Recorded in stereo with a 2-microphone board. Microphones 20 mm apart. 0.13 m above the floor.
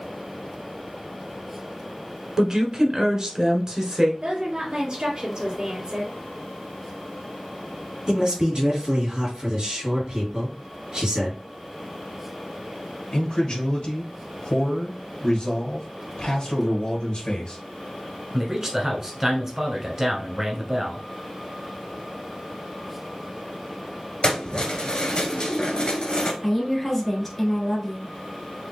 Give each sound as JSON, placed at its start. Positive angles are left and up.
{"t": 2.4, "sound": "a woman speaking", "side_deg": -30, "distance_m": 1.2}
{"t": 4.2, "sound": "a woman speaking", "side_deg": -35, "distance_m": 2.0}
{"t": 8.1, "sound": "a man speaking", "side_deg": -40, "distance_m": 2.5}
{"t": 13.1, "sound": "a man speaking", "side_deg": 50, "distance_m": 2.5}
{"t": 18.3, "sound": "a man speaking", "side_deg": -20, "distance_m": 1.2}
{"t": 24.2, "sound": "keys jangling", "side_deg": 50, "distance_m": 1.2}
{"t": 26.4, "sound": "a woman speaking", "side_deg": 15, "distance_m": 1.5}